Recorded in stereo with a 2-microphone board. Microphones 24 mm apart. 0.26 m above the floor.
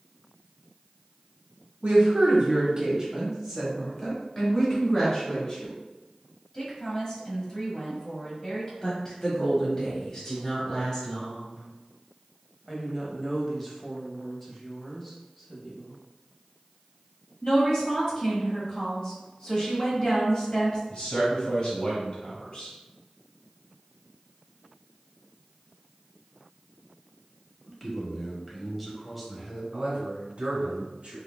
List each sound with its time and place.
1.8 s a woman speaking: 45° right (ahead or behind), 1.4 m; by 5.7 s 40° left (ahead or behind), 2 m
6.5 s a woman speaking: 30° left (ahead or behind), 1.4 m
8.8 s a woman speaking: 20° left (ahead or behind), 1.2 m
12.7 s a woman speaking: 10° left (ahead or behind), 0.9 m
17.4 s a woman speaking: 35° left (ahead or behind), 1.6 m
20.9 s a man speaking: 45° left (ahead or behind), 1.4 m
27.7 s a man speaking: centre (ahead or behind), 1.0 m
29.7 s a man speaking: 55° right (ahead or behind), 1.9 m